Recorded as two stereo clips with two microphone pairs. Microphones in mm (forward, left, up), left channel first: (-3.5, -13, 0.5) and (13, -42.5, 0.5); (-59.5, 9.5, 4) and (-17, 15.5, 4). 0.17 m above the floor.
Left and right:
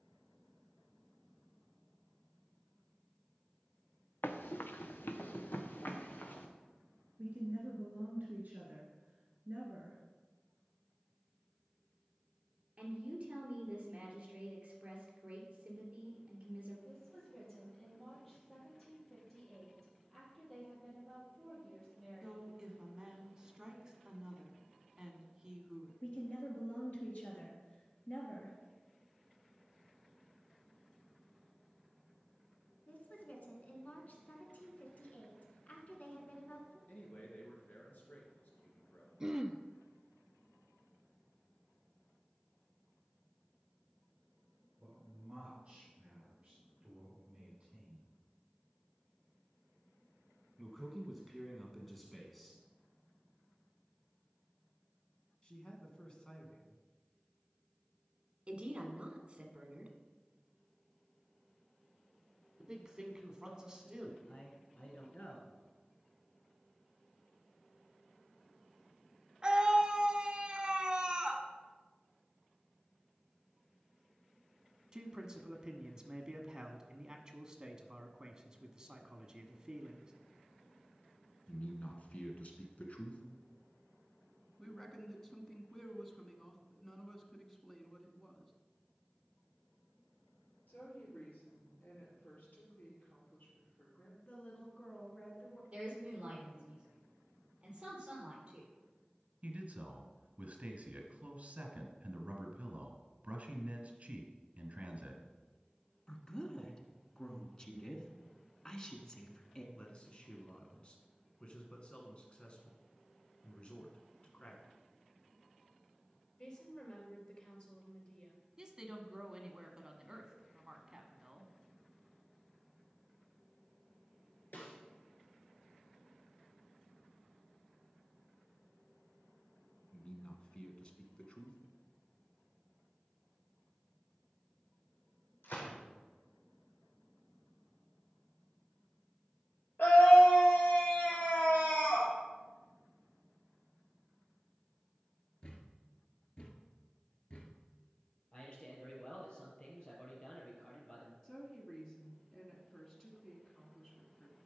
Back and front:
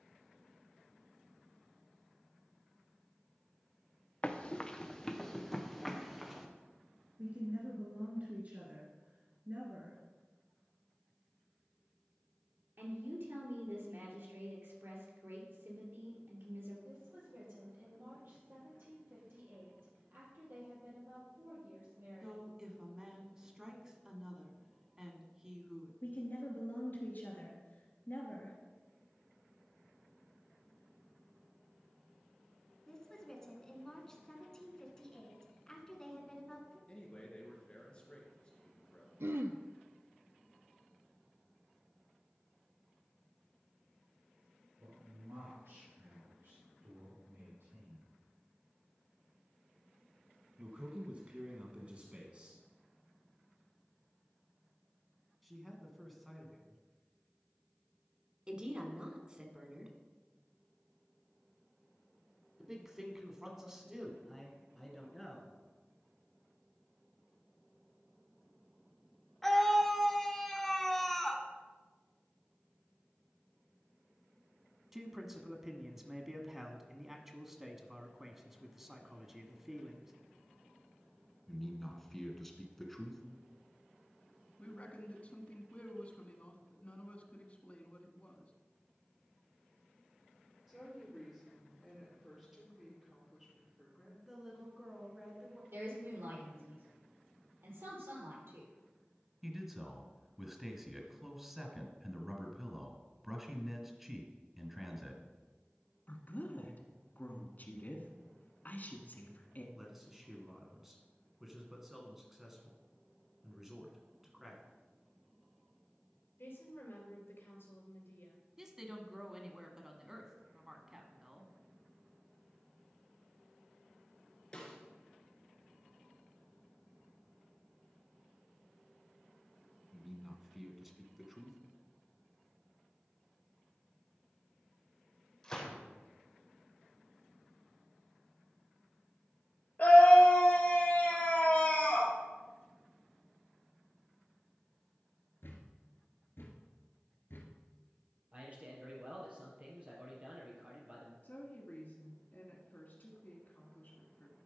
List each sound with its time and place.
4.2 s running footsteps: 130° left, 1.1 m; by 6.5 s 90° left, 1.9 m
7.2 s a woman speaking: 30° right, 2.5 m
12.8 s a woman speaking: 5° right, 3 m
16.8 s a woman speaking: 40° left, 5 m
22.2 s a woman speaking: 35° right, 1.5 m
26.0 s a woman speaking: 150° left, 3 m
32.9 s a woman speaking: 115° left, 1.8 m
36.9 s a man speaking: 125° left, 2.5 m
39.2 s throat clearing: 10° left, 0.7 m
44.8 s a man speaking: straight ahead, 4.5 m
50.6 s a man speaking: 35° left, 1.1 m
55.4 s a man speaking: 95° left, 1.7 m
58.5 s a woman speaking: 45° right, 1.4 m
62.6 s a man speaking: 55° right, 1.6 m
64.2 s a man speaking: 100° left, 2 m
69.4 s a scream: 95° right, 1.2 m
74.9 s a man speaking: 70° right, 1.1 m
81.5 s a man speaking: 105° left, 1.5 m
84.6 s a man speaking: 170° right, 1.2 m
90.7 s a woman speaking: 90° left, 4 m
94.2 s a woman speaking: 80° left, 2.5 m
95.7 s a woman speaking: straight ahead, 4.5 m
99.4 s a man speaking: 70° right, 1.5 m
106.1 s a woman speaking: straight behind, 1.4 m
109.8 s a man speaking: 90° left, 1.4 m
116.4 s a woman speaking: 175° left, 3 m
118.6 s a woman speaking: 50° right, 1.2 m
124.5 s a snare drum: 120° left, 2 m
129.9 s a man speaking: 95° left, 1.3 m
135.4 s a gunshot: 110° left, 3.5 m
139.8 s a scream: 135° left, 3.5 m
145.4 s a thud: 175° left, 1.6 m
148.3 s a man speaking: 60° left, 3.5 m
151.2 s a woman speaking: straight behind, 1.4 m